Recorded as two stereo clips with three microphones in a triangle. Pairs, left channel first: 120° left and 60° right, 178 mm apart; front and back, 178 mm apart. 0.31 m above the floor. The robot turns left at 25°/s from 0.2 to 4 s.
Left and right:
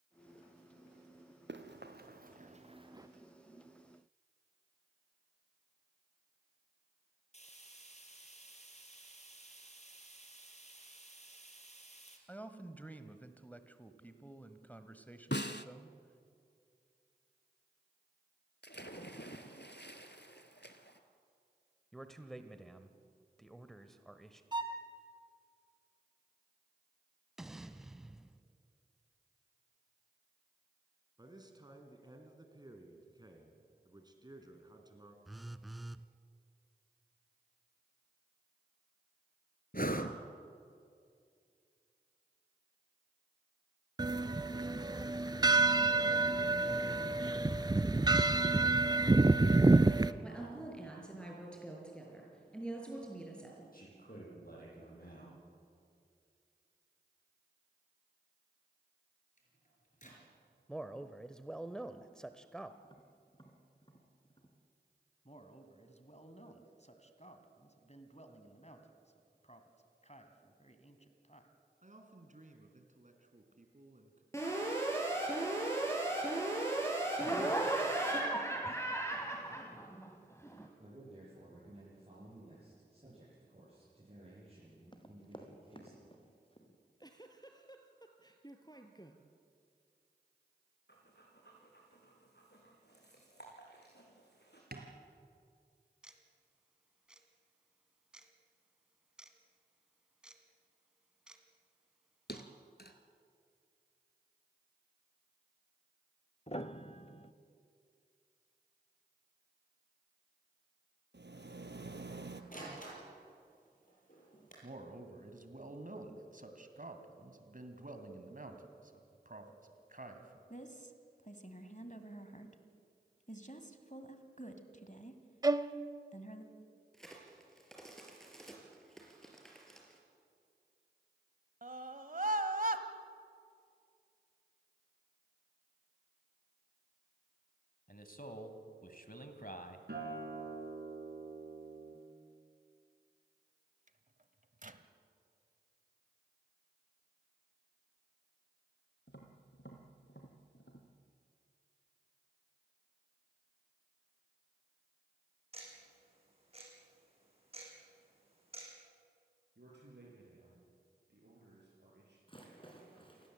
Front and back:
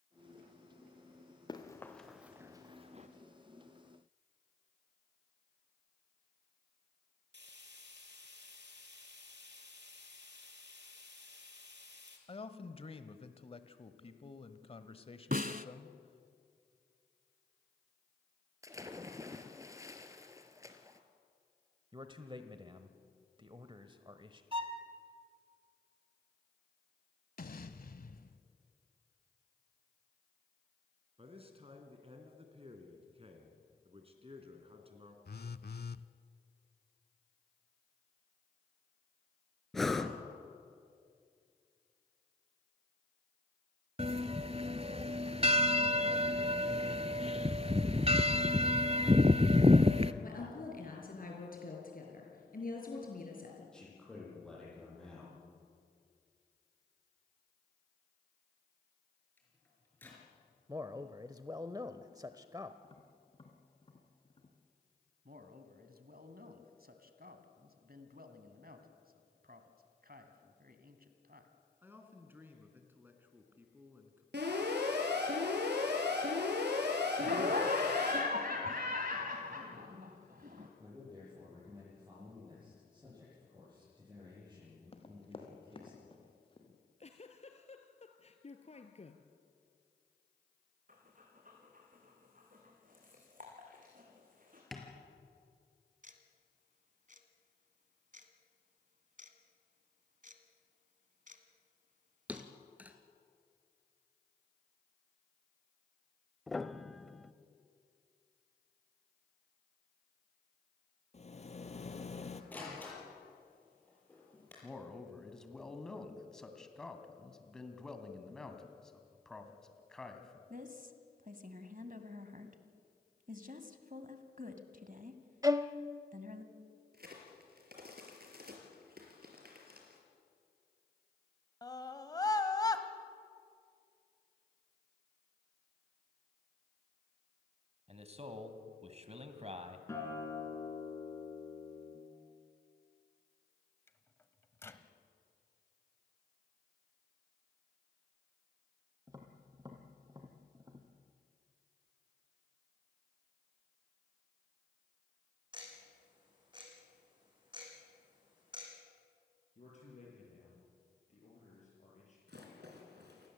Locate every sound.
1.5 s running footsteps: 65° right, 2.5 m; by 3.1 s 135° right, 2.5 m
7.3 s frying: 170° left, 3.5 m
12.3 s a man speaking: 45° left, 1.3 m
15.3 s a snare drum: 140° left, 0.8 m
18.6 s a splash: 105° left, 1.7 m
21.9 s a man speaking: 155° right, 1.2 m
24.5 s a violin: 125° right, 1.7 m
27.4 s an explosion: 30° left, 1.1 m
31.2 s a man speaking: 125° right, 3 m
35.2 s a phone buzzing: 30° left, 0.6 m
39.7 s breathing: 90° left, 1.4 m
44.0 s a bell: 125° right, 0.8 m
50.2 s a woman speaking: 35° left, 5.5 m
53.7 s a man speaking: 85° left, 9.5 m
59.4 s a microwave: 80° left, 5.5 m
60.7 s a man speaking: 160° right, 0.9 m
62.8 s tapping: 60° left, 3 m
65.2 s a man speaking: 165° left, 2.5 m
71.8 s a man speaking: 100° right, 3 m
74.3 s an alarm: 165° right, 6 m
77.2 s laughter: 170° right, 1.7 m
80.8 s a man speaking: 110° right, 9 m
84.9 s running footsteps: 55° left, 3 m; by 86.6 s 60° left, 5 m
86.7 s a giggle: 55° left, 2 m
90.9 s breathing: 140° left, 5.5 m
94.7 s tapping: 90° right, 3.5 m
96.0 s ticking: 145° right, 2 m
102.3 s a thud: 100° left, 1.8 m
106.5 s a piano: 90° left, 0.7 m
111.1 s a rattle: 50° right, 1.5 m
112.5 s a door slam: 80° left, 7.5 m
114.6 s a man speaking: 85° right, 2.5 m
120.5 s a woman speaking: 155° left, 2 m
125.4 s a violin: 120° right, 0.8 m
126.9 s a crack: 150° right, 4.5 m
131.6 s a scream: 60° right, 1.7 m
137.9 s a man speaking: 135° left, 2.5 m
139.9 s a guitar: 75° right, 4.5 m
143.9 s a microwave: 70° right, 1.1 m
149.1 s tapping: 110° left, 3 m
155.5 s ticking: 115° right, 5.5 m
159.6 s a man speaking: 45° right, 7 m
162.3 s a rattle: straight behind, 4.5 m